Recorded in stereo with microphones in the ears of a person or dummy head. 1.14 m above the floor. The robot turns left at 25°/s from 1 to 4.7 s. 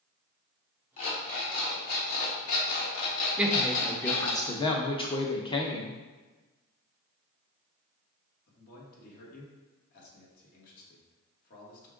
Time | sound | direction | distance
1.0 | an alarm clock | 135° left | 1.1 m
3.4 | a woman speaking | 170° right | 0.6 m
8.5 | a man speaking | 60° left (ahead or behind) | 1.4 m